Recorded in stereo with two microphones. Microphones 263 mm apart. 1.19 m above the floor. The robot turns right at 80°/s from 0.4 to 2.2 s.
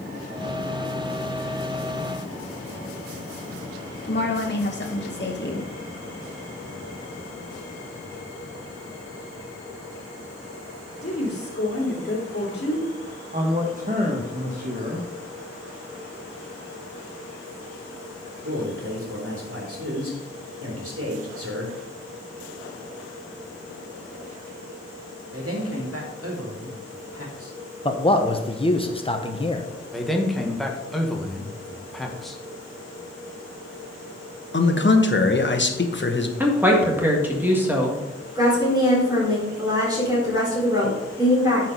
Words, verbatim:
Tomorrow I may have something to say to you. Do you scorn your good fortune? On what terms, monsieur? Jewelry plays for last five sous. Interstate, sir. They then came back overland with packs. But what was the use of stopping here? They then came back overland with packs. On the contrary, I speak for his... I'm quite prepared to do so. Grasping the end firmly, the lad shook out the rest of the rope, leaning back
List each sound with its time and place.
4.0 s a woman speaking: 45° left (ahead or behind), 1.0 m
11.0 s a woman speaking: 40° left (ahead or behind), 2 m
13.3 s a man speaking: 35° right (ahead or behind), 1.2 m
18.4 s a man speaking: 55° right (ahead or behind), 2.5 m
25.3 s a man speaking: 60° right (ahead or behind), 2.5 m
27.9 s a man speaking: 20° left (ahead or behind), 1.0 m
29.9 s a man speaking: centre (ahead or behind), 1.4 m
34.5 s a man speaking: 45° left (ahead or behind), 1.1 m
36.4 s a woman speaking: 10° right (ahead or behind), 1.6 m
38.4 s a woman speaking: 15° right (ahead or behind), 4 m